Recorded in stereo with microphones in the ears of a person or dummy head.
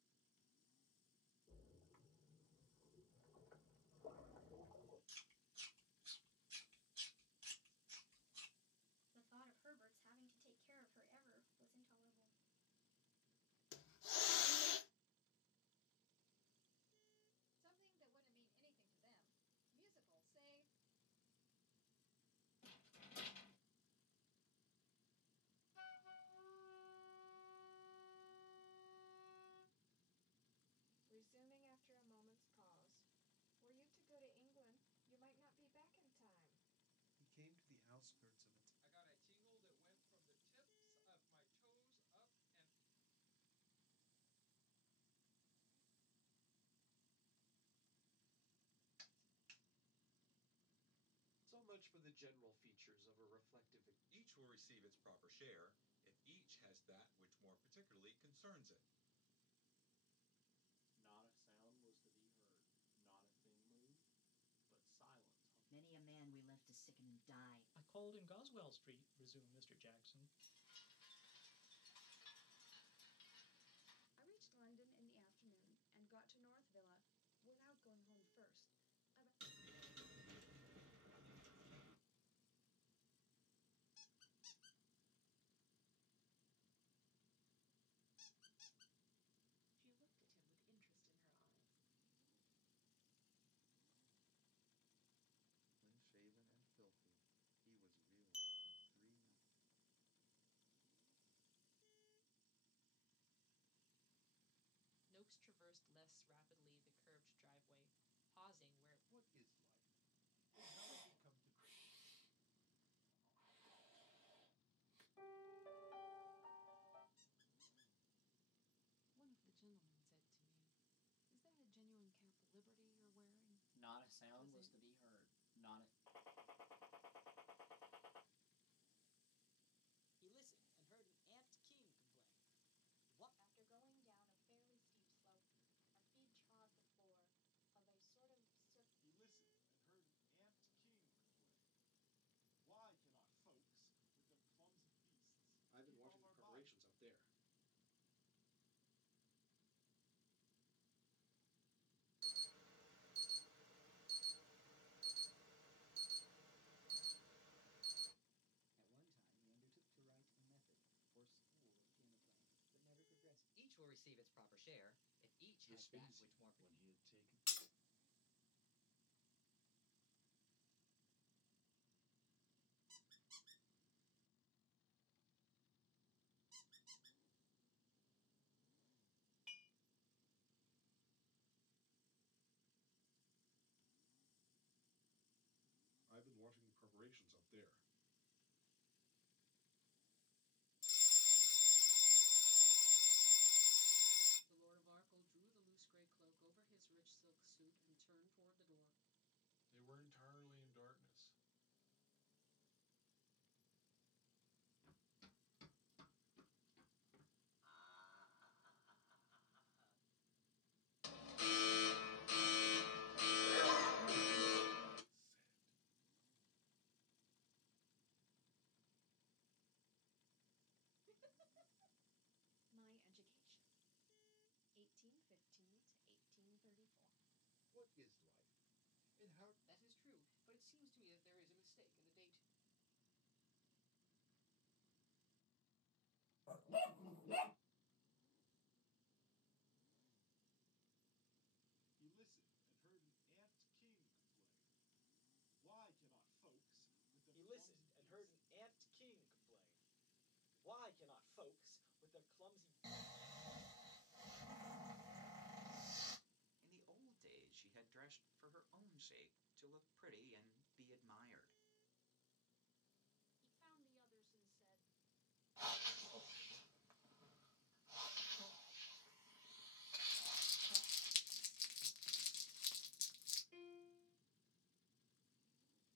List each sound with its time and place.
1.5 s a splash: 5° left (ahead or behind), 1.6 m
5.1 s chewing: 25° right (ahead or behind), 1.7 m
9.1 s a woman speaking: 30° right (ahead or behind), 1.3 m
13.7 s a hiss: 60° left (ahead or behind), 0.5 m
17.6 s a woman speaking: 20° right (ahead or behind), 1.1 m
22.6 s a rattle: 40° left (ahead or behind), 1.3 m
25.8 s a flute: 65° left (ahead or behind), 0.5 m
31.1 s a woman speaking: centre (ahead or behind), 1.5 m
37.2 s a man speaking: 50° right (ahead or behind), 0.6 m
38.8 s a woman speaking: 40° right (ahead or behind), 1.7 m
49.0 s a clap: 40° right (ahead or behind), 1.8 m
51.5 s a man speaking: 10° right (ahead or behind), 1.4 m
54.1 s a man speaking: 60° right (ahead or behind), 1.0 m
61.0 s a man speaking: centre (ahead or behind), 1.1 m
65.7 s a man speaking: 45° left (ahead or behind), 0.7 m
67.8 s a man speaking: 30° left (ahead or behind), 0.7 m
70.4 s a chime: 25° left (ahead or behind), 0.6 m
74.2 s a woman speaking: 50° left (ahead or behind), 0.7 m
79.4 s a bell: 55° right (ahead or behind), 1.0 m
84.0 s a squeak: 65° left (ahead or behind), 0.7 m
89.8 s a woman speaking: 45° right (ahead or behind), 1.5 m
95.8 s a man speaking: 40° right (ahead or behind), 0.7 m
98.3 s a clink: 5° right (ahead or behind), 0.6 m
105.1 s a woman speaking: centre (ahead or behind), 0.9 m
109.1 s a man speaking: 35° right (ahead or behind), 0.9 m
110.5 s breathing: 30° right (ahead or behind), 1.5 m
115.2 s a piano: 10° left (ahead or behind), 1.7 m
117.2 s a squeak: 20° left (ahead or behind), 0.8 m
119.2 s a woman speaking: centre (ahead or behind), 0.6 m
123.7 s a man speaking: 75° left (ahead or behind), 1.2 m
126.1 s a gunshot: 10° left (ahead or behind), 0.6 m
130.2 s a man speaking: 25° left (ahead or behind), 0.5 m
133.4 s a woman speaking: 5° left (ahead or behind), 1.7 m
139.0 s a man speaking: 20° left (ahead or behind), 1.9 m
145.7 s a man speaking: 25° right (ahead or behind), 0.7 m
152.2 s an alarm: 55° right (ahead or behind), 1.1 m
158.8 s a man speaking: 30° right (ahead or behind), 0.9 m
163.6 s a man speaking: 60° left (ahead or behind), 0.7 m
165.7 s a man speaking: 30° right (ahead or behind), 1.1 m
167.5 s breaking glass: 30° left (ahead or behind), 1.4 m
172.9 s a squeak: 20° right (ahead or behind), 1.5 m
179.5 s dishes clattering: centre (ahead or behind), 1.5 m
186.1 s a man speaking: 40° right (ahead or behind), 1.7 m
190.8 s a fire alarm: 20° left (ahead or behind), 0.9 m
194.5 s a woman speaking: 50° right (ahead or behind), 0.7 m
199.7 s a man speaking: 35° left (ahead or behind), 1.4 m
204.8 s running footsteps: 10° left (ahead or behind), 1.9 m; by 207.3 s 35° left (ahead or behind), 1.3 m
207.6 s laughter: 15° left (ahead or behind), 1.8 m
211.0 s an alarm: 60° left (ahead or behind), 0.8 m
215.1 s whispering: 35° right (ahead or behind), 0.7 m
221.1 s a giggle: 45° right (ahead or behind), 0.7 m
222.7 s a woman speaking: 30° right (ahead or behind), 0.7 m
227.7 s a man speaking: 40° right (ahead or behind), 0.7 m
229.6 s a man speaking: 20° left (ahead or behind), 1.8 m
236.5 s a dog barking: 30° left (ahead or behind), 0.7 m
242.0 s a man speaking: 20° left (ahead or behind), 1.9 m
247.3 s a man speaking: 10° left (ahead or behind), 1.6 m
252.8 s snoring: 20° right (ahead or behind), 0.8 m
256.6 s a man speaking: 55° right (ahead or behind), 0.8 m
263.4 s a woman speaking: centre (ahead or behind), 1.5 m
265.6 s breathing: 15° right (ahead or behind), 0.7 m
270.1 s crumpling: 40° left (ahead or behind), 0.5 m
273.5 s a piano: 35° right (ahead or behind), 1.2 m